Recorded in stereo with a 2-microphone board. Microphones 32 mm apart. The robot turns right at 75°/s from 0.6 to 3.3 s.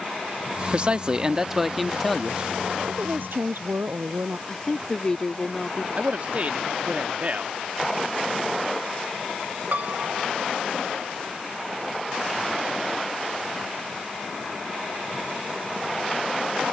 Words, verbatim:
Precisely, and that's what I came to tell you. Whether those trains were or were not, I think the reader will now be... I would have stayed without bail.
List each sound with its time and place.
0.7 s a man speaking: 85° right; by 2.4 s 45° left
2.9 s a woman speaking: 125° right; by 4.4 s 95° right
4.5 s a woman speaking: 20° left (ahead or behind)
6.0 s a man speaking: 40° right (ahead or behind)
9.7 s a piano: 65° right (ahead or behind)